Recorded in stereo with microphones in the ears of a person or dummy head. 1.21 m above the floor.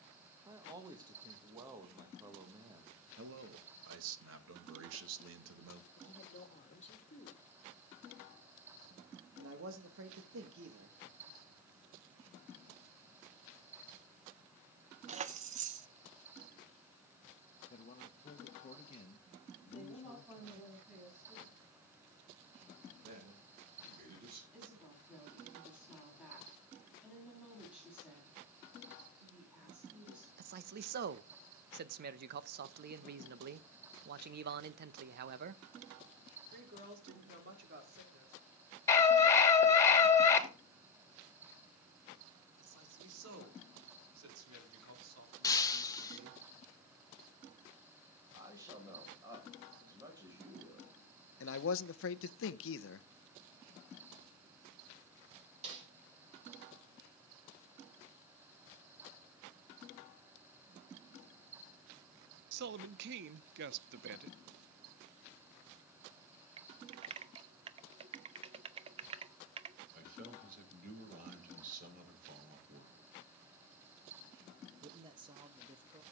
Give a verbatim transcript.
Try always to think well of my fellow man. Hello, I snapped ungraciously into the milk. I had no arms or feet. And I wasn't afraid to think either. But when I pulled the cord again, they went off on the way to sleep. Then he made it. Isabel failed to give him a smile back, and in a moment she said, "You asked me to..." "Precisely so," said Smerdyakov softly and reasonably, watching Ivan intently, however. Three girls didn't know much about sickness. "Precisely so," said Smerdyakov softly and reasonably. "I shall mount up as much as you will." And I wasn't afraid to think either. "Solomon Kane," gasped the bandit. I felt as if new arrived in some other far-off world. Wouldn't that solve the difficulty?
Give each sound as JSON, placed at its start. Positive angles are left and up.
{"t": 0.5, "sound": "a man speaking", "side_deg": -20, "distance_m": 1.5}
{"t": 3.2, "sound": "a man speaking", "side_deg": -70, "distance_m": 1.7}
{"t": 6.0, "sound": "a woman speaking", "side_deg": 40, "distance_m": 1.9}
{"t": 9.4, "sound": "a man speaking", "side_deg": -70, "distance_m": 1.4}
{"t": 15.1, "sound": "keys jangling", "side_deg": -40, "distance_m": 0.6}
{"t": 17.7, "sound": "a man speaking", "side_deg": 35, "distance_m": 1.0}
{"t": 19.6, "sound": "a woman speaking", "side_deg": -5, "distance_m": 7.5}
{"t": 23.0, "sound": "a man speaking", "side_deg": -45, "distance_m": 6.0}
{"t": 24.5, "sound": "a woman speaking", "side_deg": -5, "distance_m": 9.0}
{"t": 30.4, "sound": "a man speaking", "side_deg": -55, "distance_m": 0.7}
{"t": 36.5, "sound": "a woman speaking", "side_deg": -55, "distance_m": 3.5}
{"t": 38.9, "sound": "a scream", "side_deg": 15, "distance_m": 2.5}
{"t": 42.6, "sound": "a man speaking", "side_deg": -80, "distance_m": 3.0}
{"t": 45.4, "sound": "breaking glass", "side_deg": 20, "distance_m": 0.7}
{"t": 48.3, "sound": "a man speaking", "side_deg": -20, "distance_m": 5.5}
{"t": 51.4, "sound": "a man speaking", "side_deg": 70, "distance_m": 0.7}
{"t": 55.6, "sound": "a snare drum", "side_deg": -35, "distance_m": 4.5}
{"t": 62.5, "sound": "a man speaking", "side_deg": -60, "distance_m": 0.6}
{"t": 66.6, "sound": "typing on a keyboard", "side_deg": -35, "distance_m": 0.6}
{"t": 69.9, "sound": "a man speaking", "side_deg": -45, "distance_m": 3.5}
{"t": 74.8, "sound": "a man speaking", "side_deg": -20, "distance_m": 0.8}